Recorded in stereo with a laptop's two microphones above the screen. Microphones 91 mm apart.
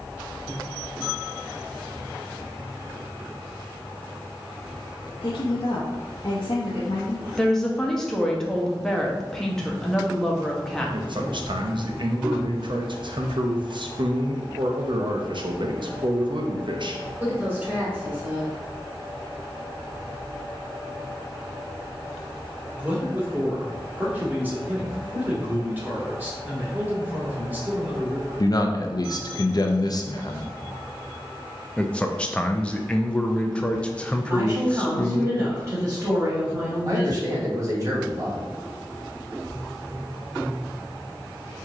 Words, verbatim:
Picking it up, I examined it in my... There is a funny story told of Barrett, the painter, another lover of cats. At such times, the angler may try to temper with spoon or other artificial bait, or with living fish. Look at those tracks, he said. When before, Hercules at length quitted gloomy Tartarus, and beheld in front of him still another river. Do not, at least, condemn this man. At such times, the angler may try to temper... I shall come soon enough to the story of my own... I understand it was a German plot.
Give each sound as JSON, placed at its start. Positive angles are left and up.
{"t": 5.2, "sound": "a woman speaking", "side_deg": 60, "distance_m": 0.8}
{"t": 7.4, "sound": "a woman speaking", "side_deg": 5, "distance_m": 1.1}
{"t": 10.9, "sound": "a man speaking", "side_deg": -60, "distance_m": 0.7}
{"t": 17.2, "sound": "a woman speaking", "side_deg": -20, "distance_m": 1.4}
{"t": 22.8, "sound": "a man speaking", "side_deg": -20, "distance_m": 2.0}
{"t": 28.4, "sound": "a man speaking", "side_deg": 45, "distance_m": 0.6}
{"t": 31.8, "sound": "a man speaking", "side_deg": 10, "distance_m": 0.5}
{"t": 34.3, "sound": "a woman speaking", "side_deg": -30, "distance_m": 1.3}
{"t": 36.9, "sound": "a man speaking", "side_deg": -35, "distance_m": 1.6}